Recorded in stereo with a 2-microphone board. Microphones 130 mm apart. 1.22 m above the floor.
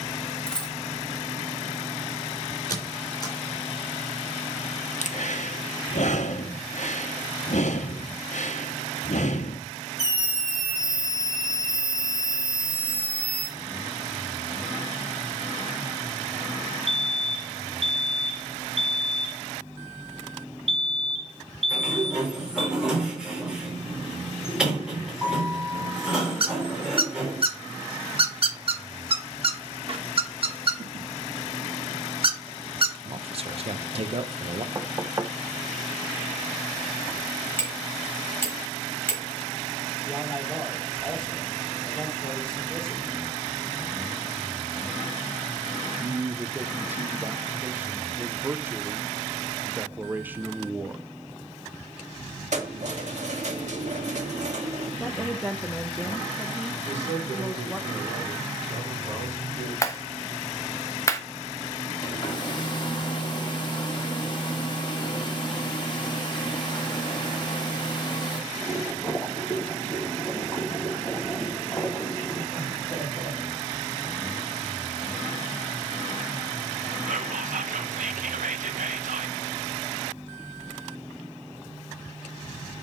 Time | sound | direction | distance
0.5 | a dropped coin | 5° left (ahead or behind) | 1.6 m
2.7 | a squeak | 30° left (ahead or behind) | 2.5 m
5.0 | breathing | 65° left (ahead or behind) | 0.8 m
10.0 | a scream | 35° left (ahead or behind) | 1.4 m
16.9 | a fire alarm | centre (ahead or behind) | 1.2 m
21.7 | a sliding door | 5° right (ahead or behind) | 3.5 m
26.4 | a squeak | 45° right (ahead or behind) | 1.0 m
33.0 | a man speaking | 50° right (ahead or behind) | 0.8 m
34.8 | knocking | 25° right (ahead or behind) | 0.5 m
37.6 | hammering | 15° left (ahead or behind) | 3.5 m
40.0 | a man speaking | 5° left (ahead or behind) | 3.5 m
46.0 | a man speaking | 15° right (ahead or behind) | 0.6 m
52.5 | keys jangling | 65° right (ahead or behind) | 1.9 m
55.0 | a woman speaking | centre (ahead or behind) | 0.7 m
56.8 | a man speaking | 55° right (ahead or behind) | 2 m
59.8 | a clap | 25° left (ahead or behind) | 0.9 m
62.0 | a hair dryer | 35° left (ahead or behind) | 1.3 m
68.5 | boiling | 10° left (ahead or behind) | 2.5 m
72.5 | laughter | 5° right (ahead or behind) | 3.5 m
77.1 | whispering | 80° right | 0.8 m